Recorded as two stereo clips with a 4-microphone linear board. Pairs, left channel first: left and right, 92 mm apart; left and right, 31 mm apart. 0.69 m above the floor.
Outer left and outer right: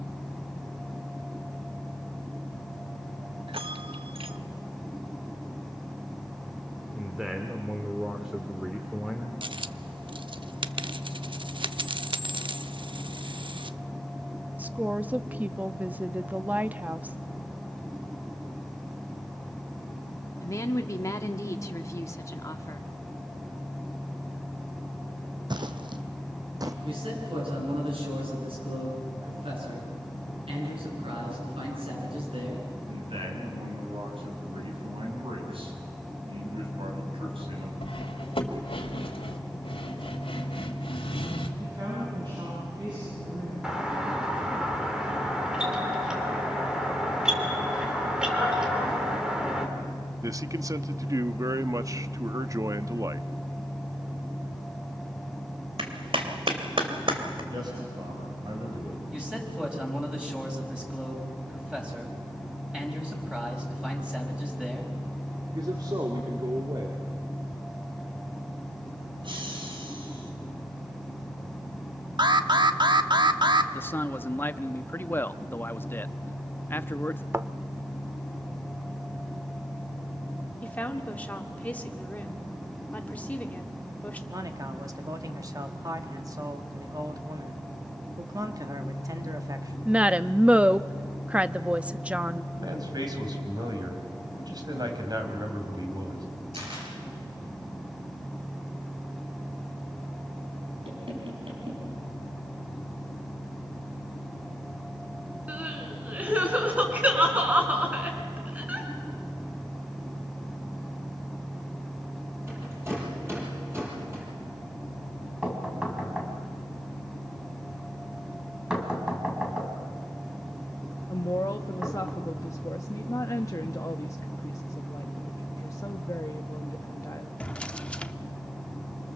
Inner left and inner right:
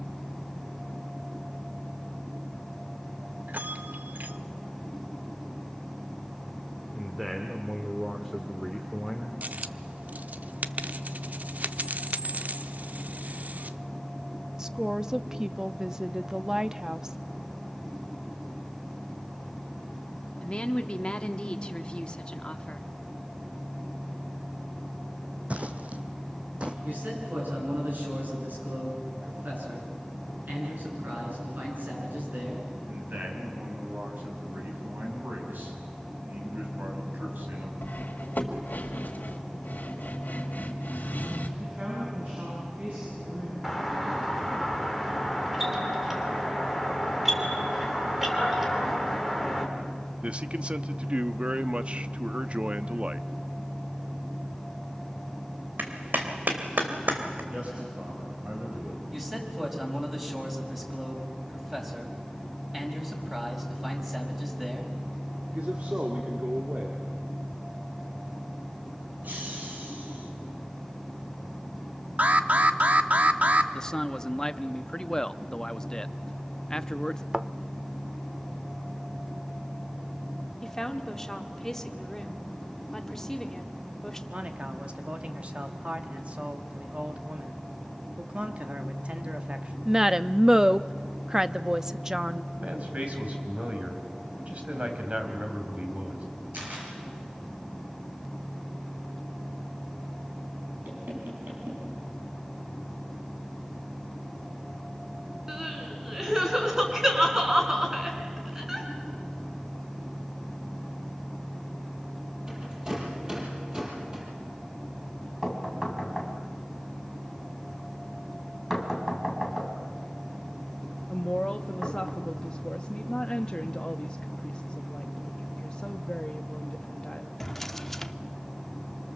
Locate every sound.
3.5 s a bell: 85° right, 0.9 m
6.9 s a man speaking: 5° right (ahead or behind), 1.6 m
9.4 s a dropped coin: 65° right (ahead or behind), 0.6 m
14.6 s a woman speaking: 20° right (ahead or behind), 0.7 m
20.4 s a woman speaking: 35° left (ahead or behind), 1.1 m
25.5 s footsteps: 55° right (ahead or behind), 1.4 m; by 26.7 s 40° right (ahead or behind), 1.6 m
26.8 s a man speaking: 85° right, 9 m
32.9 s a man speaking: 75° right (ahead or behind), 5.5 m
37.8 s cutlery clinking: 85° left, 1.9 m
41.6 s a woman speaking: 55° right (ahead or behind), 8 m
43.6 s a doorbell: 10° right (ahead or behind), 3 m
50.2 s a man speaking: 40° right (ahead or behind), 0.7 m
55.8 s a clap: 75° right (ahead or behind), 2.5 m
57.5 s a man speaking: 55° right (ahead or behind), 4 m
59.1 s a man speaking: 10° right (ahead or behind), 4.5 m
65.5 s a man speaking: 50° right (ahead or behind), 2.0 m
69.2 s laughter: 65° right (ahead or behind), 6 m
72.2 s an alarm: 55° right (ahead or behind), 1.0 m
73.7 s a man speaking: 25° left (ahead or behind), 0.6 m
77.3 s a thud: 25° right (ahead or behind), 0.5 m
80.6 s a woman speaking: 15° left (ahead or behind), 1.7 m
84.3 s a man speaking: 40° right (ahead or behind), 1.5 m
89.8 s a woman speaking: 15° right (ahead or behind), 0.6 m
92.5 s a man speaking: 50° right (ahead or behind), 4 m
96.5 s a camera shutter: 70° right (ahead or behind), 8.5 m
100.8 s knocking: 80° right, 5.5 m
105.5 s crying: 15° right (ahead or behind), 3.5 m
112.5 s a rattle: 25° right (ahead or behind), 7.5 m
115.4 s knocking: 10° right (ahead or behind), 3 m
121.1 s a woman speaking: 35° left (ahead or behind), 0.8 m
127.4 s a drawer: 15° left (ahead or behind), 0.6 m